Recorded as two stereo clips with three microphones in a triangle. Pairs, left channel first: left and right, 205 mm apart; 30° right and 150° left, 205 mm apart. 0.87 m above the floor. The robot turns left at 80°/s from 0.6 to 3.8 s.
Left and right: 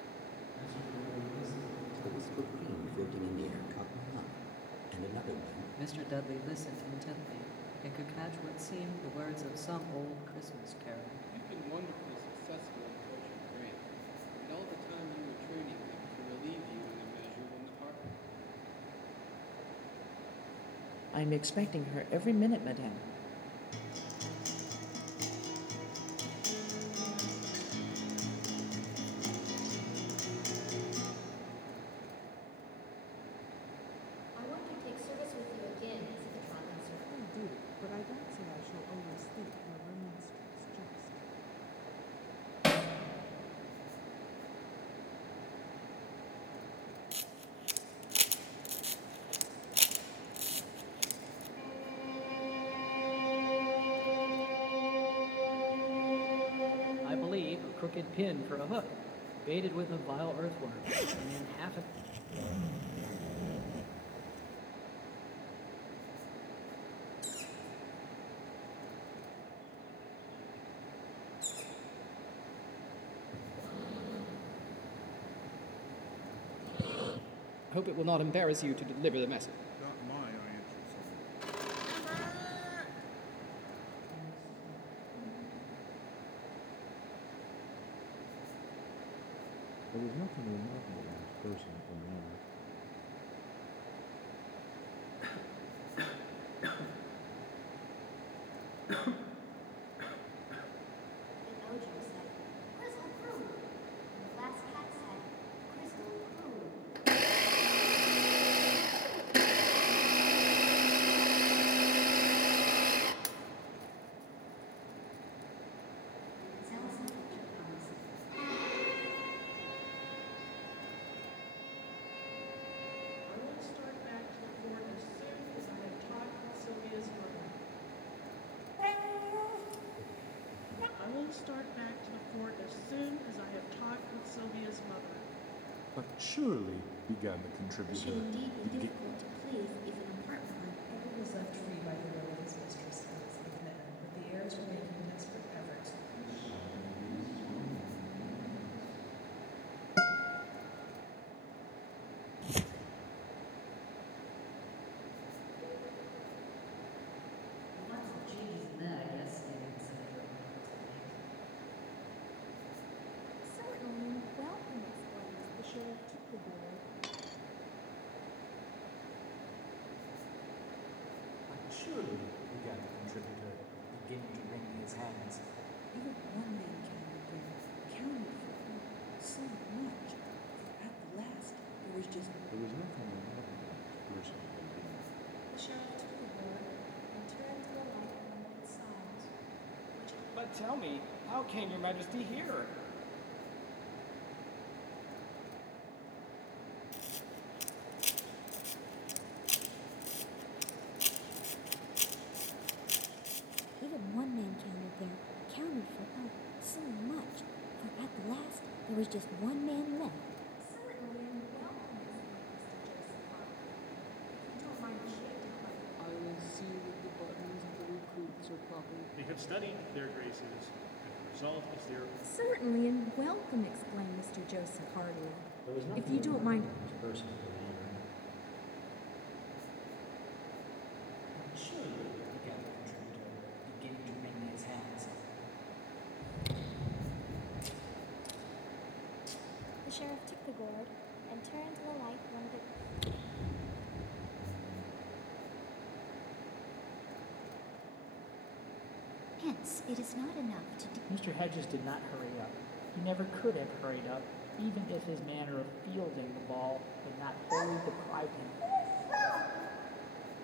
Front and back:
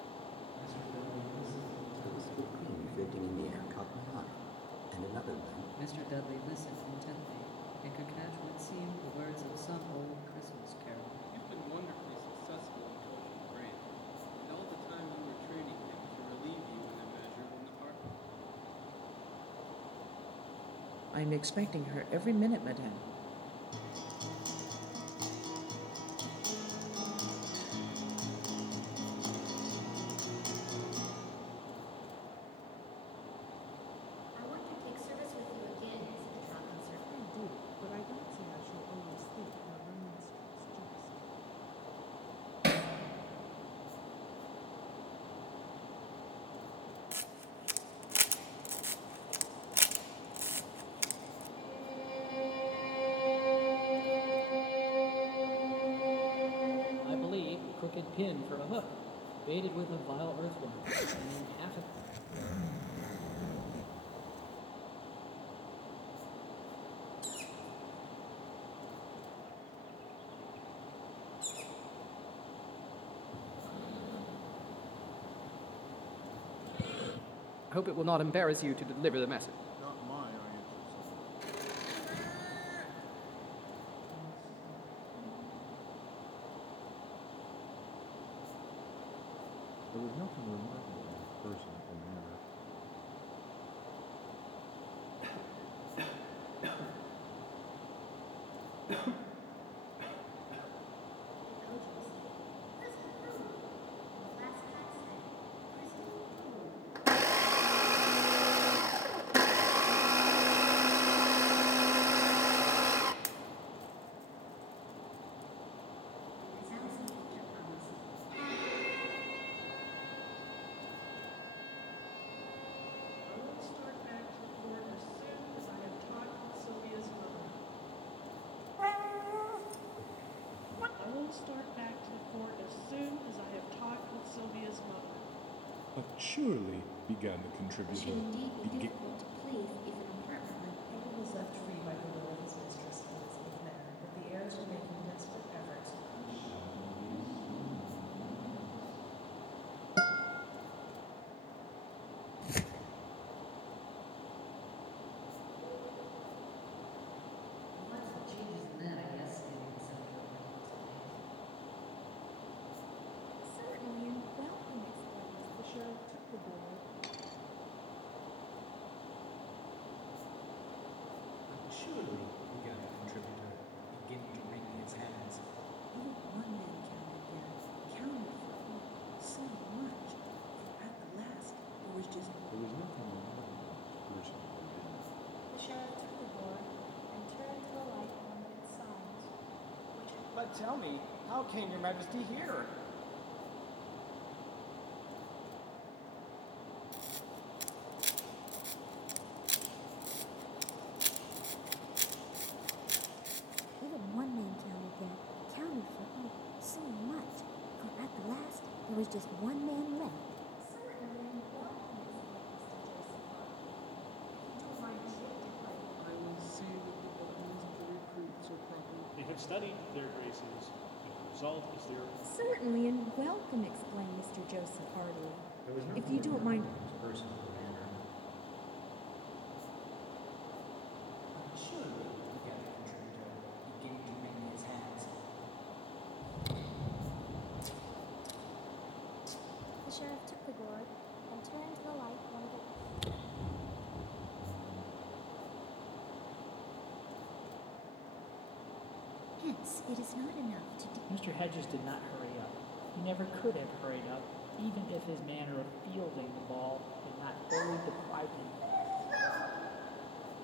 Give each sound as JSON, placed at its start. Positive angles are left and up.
{"t": 0.6, "sound": "a man speaking", "azimuth_deg": 70, "distance_m": 9.5}
{"t": 2.0, "sound": "a man speaking", "azimuth_deg": 0, "distance_m": 2.0}
{"t": 5.8, "sound": "a man speaking", "azimuth_deg": 0, "distance_m": 1.7}
{"t": 11.3, "sound": "a man speaking", "azimuth_deg": -45, "distance_m": 1.8}
{"t": 18.0, "sound": "a cupboard door", "azimuth_deg": -170, "distance_m": 0.7}
{"t": 21.1, "sound": "a woman speaking", "azimuth_deg": 130, "distance_m": 0.7}
{"t": 23.7, "sound": "a guitar", "azimuth_deg": 85, "distance_m": 2.5}
{"t": 34.4, "sound": "a woman speaking", "azimuth_deg": 160, "distance_m": 4.0}
{"t": 37.1, "sound": "a woman speaking", "azimuth_deg": 30, "distance_m": 0.9}
{"t": 42.6, "sound": "hammering", "azimuth_deg": 180, "distance_m": 1.3}
{"t": 47.1, "sound": "a camera shutter", "azimuth_deg": -135, "distance_m": 0.6}
{"t": 51.6, "sound": "a violin", "azimuth_deg": 35, "distance_m": 4.0}
{"t": 57.0, "sound": "a man speaking", "azimuth_deg": -15, "distance_m": 1.0}
{"t": 60.8, "sound": "a zipper", "azimuth_deg": -40, "distance_m": 0.8}
{"t": 67.2, "sound": "a bird", "azimuth_deg": 15, "distance_m": 2.0}
{"t": 73.3, "sound": "breathing", "azimuth_deg": -20, "distance_m": 0.6}
{"t": 77.7, "sound": "a man speaking", "azimuth_deg": -130, "distance_m": 0.6}
{"t": 79.8, "sound": "a man speaking", "azimuth_deg": 90, "distance_m": 0.5}
{"t": 81.4, "sound": "laughter", "azimuth_deg": 5, "distance_m": 1.8}
{"t": 84.1, "sound": "a woman speaking", "azimuth_deg": 135, "distance_m": 5.5}
{"t": 89.9, "sound": "a man speaking", "azimuth_deg": 45, "distance_m": 0.6}
{"t": 95.2, "sound": "a cough", "azimuth_deg": 95, "distance_m": 1.2}
{"t": 101.4, "sound": "a woman speaking", "azimuth_deg": 180, "distance_m": 6.0}
{"t": 107.0, "sound": "a blender", "azimuth_deg": -130, "distance_m": 0.7}
{"t": 113.2, "sound": "a pop", "azimuth_deg": -145, "distance_m": 0.6}
{"t": 116.4, "sound": "a woman speaking", "azimuth_deg": 130, "distance_m": 8.0}
{"t": 118.3, "sound": "a violin", "azimuth_deg": 165, "distance_m": 5.5}
{"t": 123.3, "sound": "a woman speaking", "azimuth_deg": 120, "distance_m": 3.5}
{"t": 128.8, "sound": "a cat meowing", "azimuth_deg": -135, "distance_m": 1.2}
{"t": 131.0, "sound": "a woman speaking", "azimuth_deg": 105, "distance_m": 1.3}
{"t": 136.0, "sound": "a man speaking", "azimuth_deg": -160, "distance_m": 0.7}
{"t": 137.9, "sound": "a woman speaking", "azimuth_deg": -75, "distance_m": 2.5}
{"t": 140.9, "sound": "a woman speaking", "azimuth_deg": 50, "distance_m": 4.5}
{"t": 146.1, "sound": "a man speaking", "azimuth_deg": 55, "distance_m": 6.5}
{"t": 150.0, "sound": "a guitar", "azimuth_deg": 135, "distance_m": 0.6}
{"t": 152.4, "sound": "tearing paper", "azimuth_deg": -40, "distance_m": 0.5}
{"t": 155.6, "sound": "a cowbell", "azimuth_deg": 115, "distance_m": 4.5}
{"t": 157.8, "sound": "a man speaking", "azimuth_deg": 110, "distance_m": 8.5}
{"t": 163.4, "sound": "a woman speaking", "azimuth_deg": -160, "distance_m": 1.4}
{"t": 165.6, "sound": "a woman speaking", "azimuth_deg": -130, "distance_m": 1.2}
{"t": 167.0, "sound": "a dropped coin", "azimuth_deg": 0, "distance_m": 0.8}
{"t": 171.5, "sound": "a man speaking", "azimuth_deg": -15, "distance_m": 2.0}
{"t": 175.9, "sound": "a woman speaking", "azimuth_deg": 135, "distance_m": 1.5}
{"t": 182.5, "sound": "a man speaking", "azimuth_deg": -65, "distance_m": 1.4}
{"t": 185.5, "sound": "a woman speaking", "azimuth_deg": -110, "distance_m": 4.0}
{"t": 190.3, "sound": "a man speaking", "azimuth_deg": -145, "distance_m": 1.5}
{"t": 196.9, "sound": "a camera shutter", "azimuth_deg": 140, "distance_m": 0.7}
{"t": 203.8, "sound": "a woman speaking", "azimuth_deg": 100, "distance_m": 0.6}
{"t": 210.6, "sound": "a woman speaking", "azimuth_deg": 75, "distance_m": 4.5}
{"t": 216.0, "sound": "a woman speaking", "azimuth_deg": 155, "distance_m": 1.0}
{"t": 219.2, "sound": "a man speaking", "azimuth_deg": -90, "distance_m": 1.7}
{"t": 222.2, "sound": "a woman speaking", "azimuth_deg": 110, "distance_m": 0.7}
{"t": 225.7, "sound": "a man speaking", "azimuth_deg": 150, "distance_m": 3.5}
{"t": 231.3, "sound": "a man speaking", "azimuth_deg": -140, "distance_m": 5.5}
{"t": 236.2, "sound": "chewing", "azimuth_deg": 45, "distance_m": 2.0}
{"t": 239.8, "sound": "a woman speaking", "azimuth_deg": 40, "distance_m": 0.9}
{"t": 242.8, "sound": "chewing", "azimuth_deg": 60, "distance_m": 1.1}
{"t": 244.4, "sound": "breathing", "azimuth_deg": 130, "distance_m": 7.5}
{"t": 249.4, "sound": "a woman speaking", "azimuth_deg": 180, "distance_m": 1.3}
{"t": 251.1, "sound": "a man speaking", "azimuth_deg": 25, "distance_m": 1.3}
{"t": 257.5, "sound": "a child speaking", "azimuth_deg": 170, "distance_m": 4.5}